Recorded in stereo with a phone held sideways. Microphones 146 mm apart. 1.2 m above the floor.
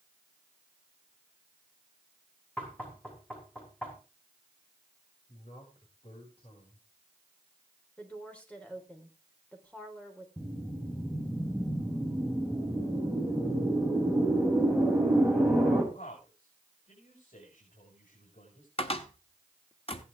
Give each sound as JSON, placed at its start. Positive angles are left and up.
{"t": 2.6, "sound": "knocking", "side_deg": 10, "distance_m": 6.0}
{"t": 5.3, "sound": "a man speaking", "side_deg": 45, "distance_m": 6.0}
{"t": 8.0, "sound": "a woman speaking", "side_deg": 10, "distance_m": 4.0}
{"t": 10.4, "sound": "a whoosh", "side_deg": 5, "distance_m": 4.5}
{"t": 15.9, "sound": "a man speaking", "side_deg": 65, "distance_m": 6.0}
{"t": 18.8, "sound": "a cupboard door", "side_deg": 40, "distance_m": 1.4}